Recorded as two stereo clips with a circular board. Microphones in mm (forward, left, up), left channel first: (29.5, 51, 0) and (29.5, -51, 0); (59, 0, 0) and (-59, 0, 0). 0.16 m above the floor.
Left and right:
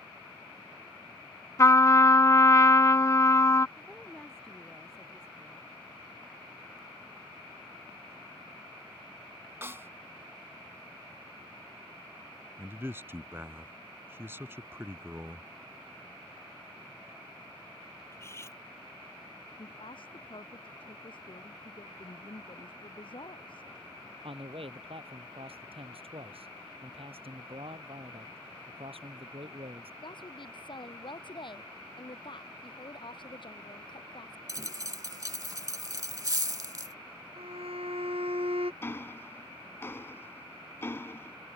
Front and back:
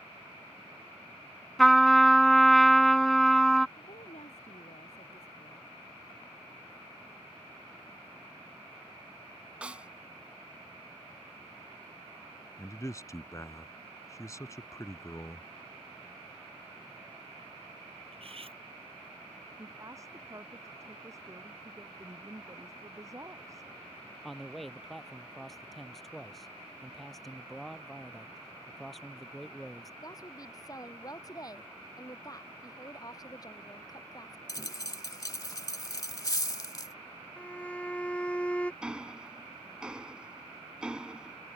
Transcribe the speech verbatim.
And it is too bad. She is such a pretty girl. We've asked the carpet to take us where we could get Indian goodies for bazaars. On their way, the platform crossed the Thames twice and passed in a broad viaduct across one of the great roads. Grass would be selling well today, and with that, he hurried off to the jungle and cut grass.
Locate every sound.
1.6 s a trumpet: 90° left
3.8 s a woman speaking: 5° left
9.6 s a snare drum: 110° right
12.6 s a man speaking: 40° right
18.1 s cutlery clinking: 150° left
19.6 s a woman speaking: 120° left
24.2 s a man speaking: 90° right
30.0 s a woman speaking: 60° left
34.5 s a dropped coin: 45° right
37.4 s a violin: 80° right
38.8 s ticking: 110° left